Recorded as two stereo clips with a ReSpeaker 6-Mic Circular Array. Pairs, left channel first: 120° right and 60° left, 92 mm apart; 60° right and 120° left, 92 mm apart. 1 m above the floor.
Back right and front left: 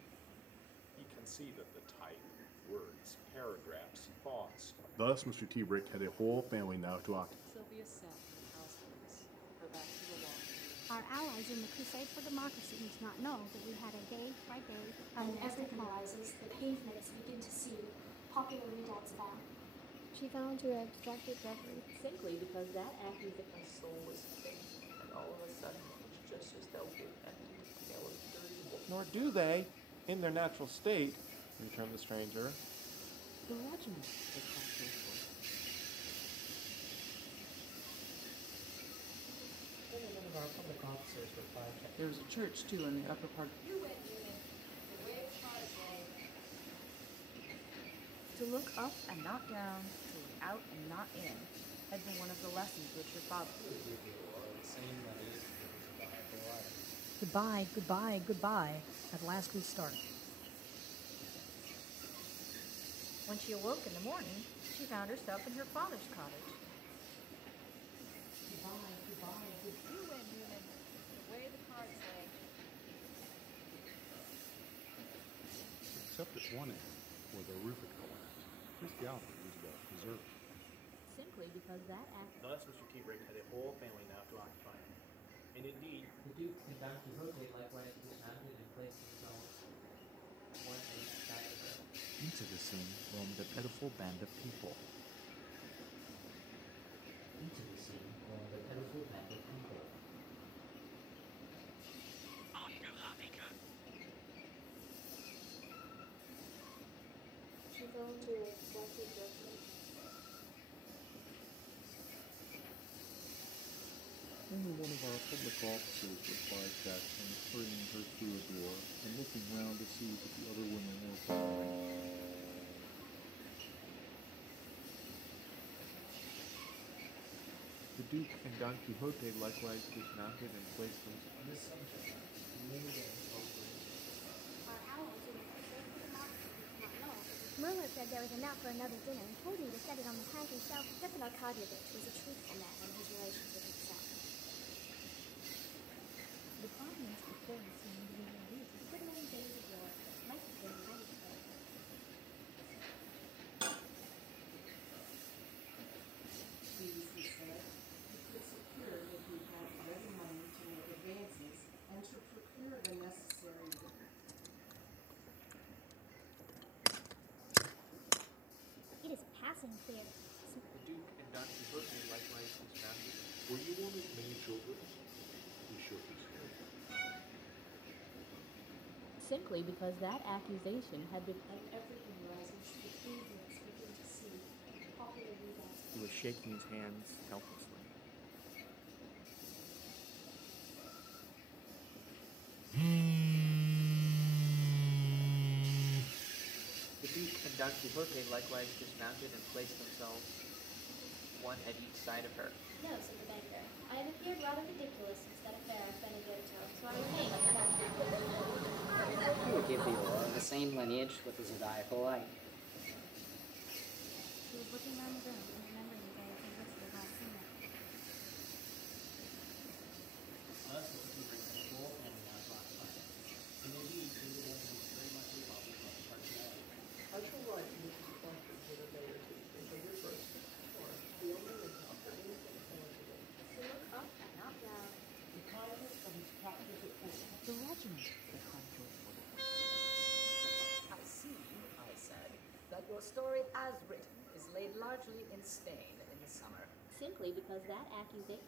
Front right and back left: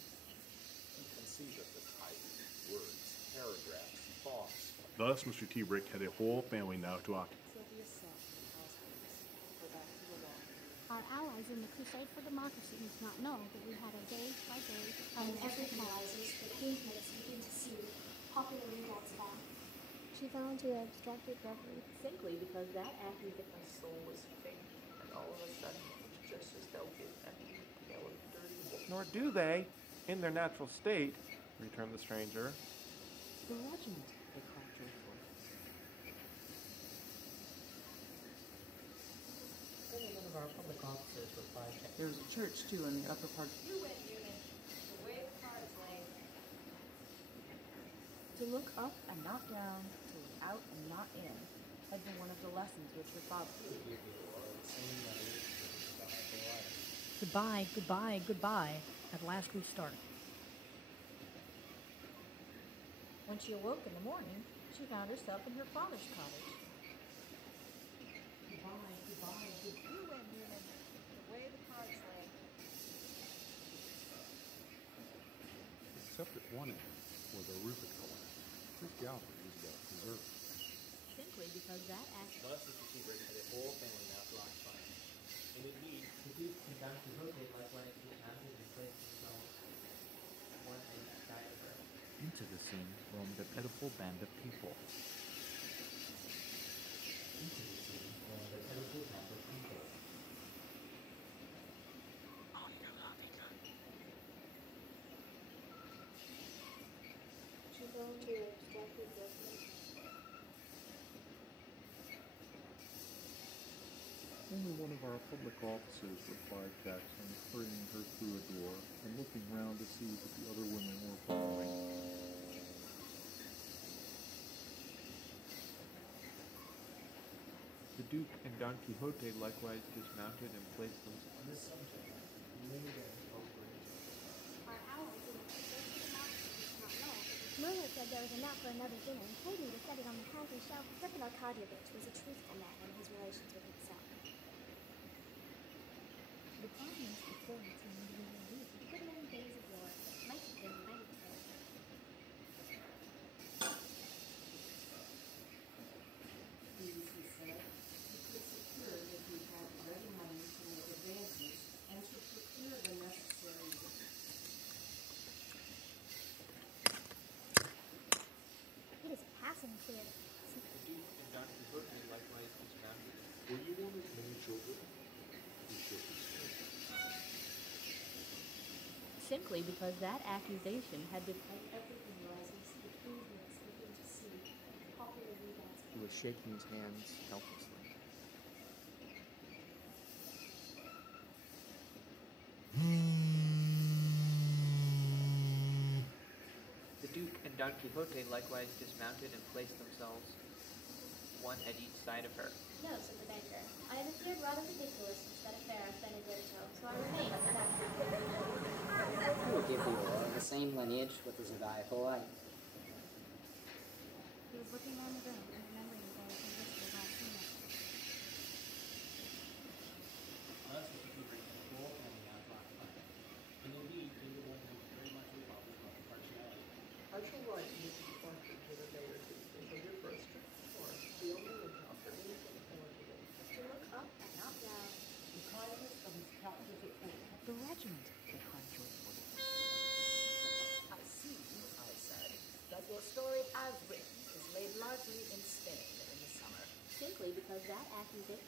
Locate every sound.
1.0 s a man speaking: 160° left, 2.5 m
5.0 s a man speaking: 40° left, 0.7 m
7.5 s a woman speaking: 145° left, 2.5 m
10.9 s a woman speaking: 70° right, 0.8 m
15.2 s a woman speaking: 115° left, 7.5 m
20.1 s a woman speaking: 165° left, 1.0 m
21.9 s a woman speaking: 175° left, 2.5 m
23.5 s a woman speaking: 175° right, 4 m
28.9 s a man speaking: 50° left, 0.9 m
33.5 s a woman speaking: 90° right, 0.9 m
39.9 s a man speaking: 50° left, 5 m
42.0 s a woman speaking: 85° left, 1.7 m
43.6 s a woman speaking: 45° left, 7 m
48.4 s a woman speaking: 150° left, 1.3 m
53.6 s a man speaking: 100° left, 4.5 m
57.2 s a man speaking: 10° left, 0.6 m
63.3 s a woman speaking: 40° right, 1.5 m
68.5 s a man speaking: 140° left, 6.5 m
69.9 s a woman speaking: 175° left, 1.6 m
76.0 s a man speaking: 5° right, 0.7 m
81.1 s a woman speaking: 20° left, 1.6 m
82.4 s a man speaking: 125° left, 3 m
86.2 s a man speaking: 90° left, 5.5 m
92.2 s a man speaking: 70° left, 0.5 m
97.4 s a man speaking: 70° left, 5.5 m
102.5 s whispering: 20° right, 0.5 m
107.7 s a woman speaking: 115° left, 4 m
114.5 s a man speaking: 125° right, 0.8 m
121.3 s a guitar: 115° left, 1.0 m
128.0 s a man speaking: 10° left, 0.9 m
131.4 s a man speaking: 95° left, 9.5 m
134.7 s a woman speaking: 25° left, 5 m
137.6 s a woman speaking: 20° right, 0.6 m
141.0 s a woman speaking: 170° left, 2.5 m
146.6 s a woman speaking: 145° left, 1.7 m
148.9 s a woman speaking: 20° left, 2.5 m
153.6 s cutlery clinking: 85° left, 1.0 m
156.8 s a woman speaking: 85° left, 10 m
162.8 s chewing: 170° right, 1.3 m
169.0 s a woman speaking: 70° left, 1.4 m
170.7 s a man speaking: 110° left, 2.5 m
173.4 s a man speaking: 5° right, 3 m
176.9 s a violin: 170° left, 8 m
179.2 s a woman speaking: 150° right, 1.1 m
181.5 s a woman speaking: 60° left, 10 m
185.9 s a man speaking: 65° right, 0.7 m
192.7 s a phone buzzing: 15° right, 0.6 m
197.0 s a man speaking: 10° left, 2.5 m
202.8 s a woman speaking: 65° left, 4.5 m
206.9 s laughter: 65° left, 1.2 m
209.4 s a man speaking: 145° left, 2.5 m
214.5 s a woman speaking: 175° left, 1.9 m
220.7 s a man speaking: 90° left, 5.5 m
227.1 s a woman speaking: 65° left, 4.5 m
233.5 s a woman speaking: 175° left, 4 m
235.3 s a woman speaking: 50° left, 7.5 m
237.5 s a woman speaking: 20° left, 1.2 m
239.4 s a trumpet: 20° left, 4.5 m
240.9 s a man speaking: 5° left, 3 m
246.9 s a woman speaking: 70° left, 1.9 m